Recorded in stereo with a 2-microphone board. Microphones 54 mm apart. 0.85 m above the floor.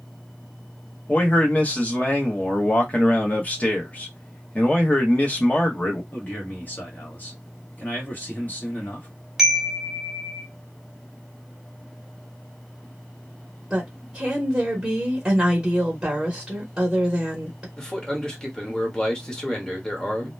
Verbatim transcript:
I heard Missus Langmore walking around upstairs, and I heard Miss Margaret... Oh dear me, sighed Alice. Can I ever see him soon enough? But can there be an ideal barrister other than... The foot under Skippon were obliged to surrender their arm,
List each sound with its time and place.
1.1 s a man speaking: 30° left (ahead or behind), 0.9 m
6.1 s a man speaking: 35° left (ahead or behind), 1.3 m
9.4 s a chime: 5° right (ahead or behind), 0.8 m
13.7 s a woman speaking: 10° right (ahead or behind), 1.1 m
17.8 s a man speaking: 15° left (ahead or behind), 1.2 m